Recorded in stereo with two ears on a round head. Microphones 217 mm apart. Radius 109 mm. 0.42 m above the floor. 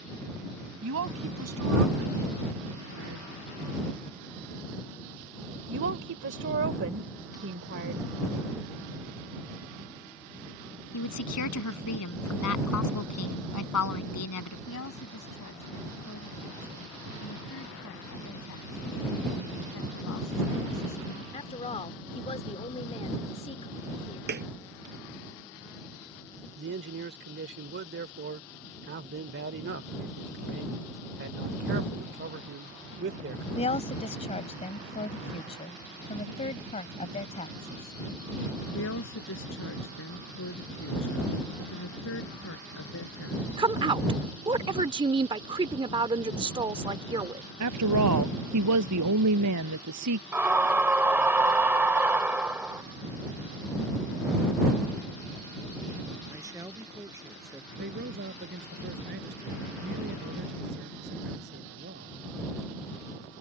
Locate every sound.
0.8 s a woman speaking: 70° right (ahead or behind)
5.7 s a woman speaking: 50° right (ahead or behind)
10.9 s a woman speaking: 75° left (ahead or behind)
14.7 s a woman speaking: 70° left (ahead or behind)
21.3 s a woman speaking: 25° left (ahead or behind)
24.3 s tapping: 40° right (ahead or behind)
26.6 s a man speaking: 50° right (ahead or behind)
33.5 s a woman speaking: 25° left (ahead or behind)
38.7 s a woman speaking: 60° left (ahead or behind)
43.6 s a woman speaking: 20° right (ahead or behind)
47.6 s a woman speaking: 75° right (ahead or behind)
50.3 s a scream: 10° right (ahead or behind)
56.3 s a woman speaking: 15° right (ahead or behind)
57.8 s a man speaking: 45° right (ahead or behind)